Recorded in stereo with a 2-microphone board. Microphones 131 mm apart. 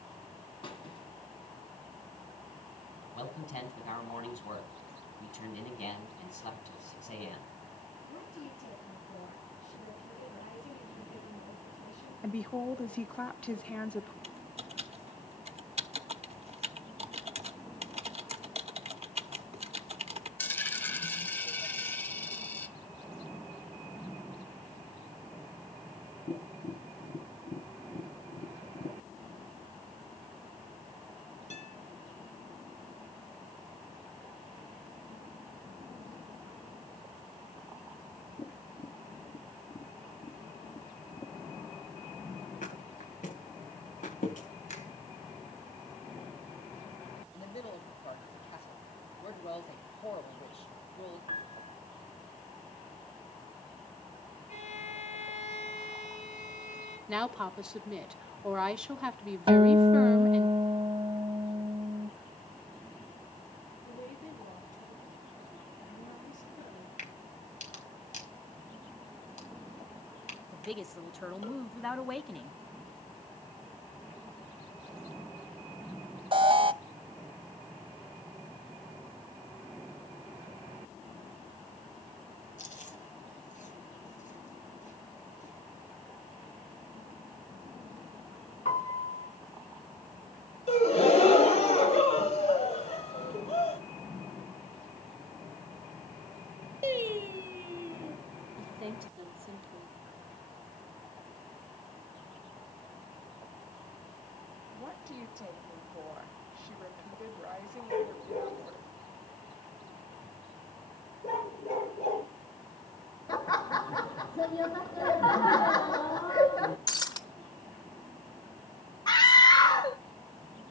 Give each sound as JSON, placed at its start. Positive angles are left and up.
{"t": 0.6, "sound": "a squeak", "side_deg": 40, "distance_m": 1.8}
{"t": 3.1, "sound": "a man speaking", "side_deg": 70, "distance_m": 5.5}
{"t": 8.0, "sound": "a woman speaking", "side_deg": 80, "distance_m": 4.5}
{"t": 12.2, "sound": "a woman speaking", "side_deg": 10, "distance_m": 1.2}
{"t": 14.2, "sound": "typing on a keyboard", "side_deg": -50, "distance_m": 0.9}
{"t": 20.4, "sound": "a dropped coin", "side_deg": 15, "distance_m": 0.7}
{"t": 26.3, "sound": "tapping", "side_deg": 85, "distance_m": 4.0}
{"t": 31.5, "sound": "a guitar", "side_deg": 65, "distance_m": 4.0}
{"t": 38.4, "sound": "tapping", "side_deg": 40, "distance_m": 1.1}
{"t": 42.6, "sound": "a thud", "side_deg": 80, "distance_m": 7.0}
{"t": 44.7, "sound": "a finger snap", "side_deg": 70, "distance_m": 3.5}
{"t": 47.3, "sound": "a man speaking", "side_deg": 55, "distance_m": 3.0}
{"t": 51.3, "sound": "a piano", "side_deg": -40, "distance_m": 0.9}
{"t": 54.5, "sound": "a violin", "side_deg": 65, "distance_m": 5.5}
{"t": 57.1, "sound": "a woman speaking", "side_deg": -5, "distance_m": 1.1}
{"t": 59.5, "sound": "a guitar", "side_deg": -40, "distance_m": 0.5}
{"t": 63.9, "sound": "a woman speaking", "side_deg": 85, "distance_m": 8.0}
{"t": 67.0, "sound": "a crack", "side_deg": 65, "distance_m": 5.0}
{"t": 70.5, "sound": "a woman speaking", "side_deg": 0, "distance_m": 0.9}
{"t": 76.3, "sound": "an alarm", "side_deg": -40, "distance_m": 0.6}
{"t": 82.6, "sound": "chewing", "side_deg": 75, "distance_m": 3.5}
{"t": 88.7, "sound": "a piano", "side_deg": 80, "distance_m": 7.5}
{"t": 90.7, "sound": "a gasp", "side_deg": 55, "distance_m": 1.9}
{"t": 96.8, "sound": "singing", "side_deg": -20, "distance_m": 1.0}
{"t": 98.6, "sound": "a woman speaking", "side_deg": -45, "distance_m": 1.7}
{"t": 104.7, "sound": "a woman speaking", "side_deg": -10, "distance_m": 1.7}
{"t": 107.9, "sound": "a dog barking", "side_deg": 60, "distance_m": 3.5}
{"t": 113.3, "sound": "laughter", "side_deg": 30, "distance_m": 0.7}
{"t": 116.9, "sound": "breaking glass", "side_deg": 30, "distance_m": 1.1}
{"t": 119.1, "sound": "a scream", "side_deg": 35, "distance_m": 0.6}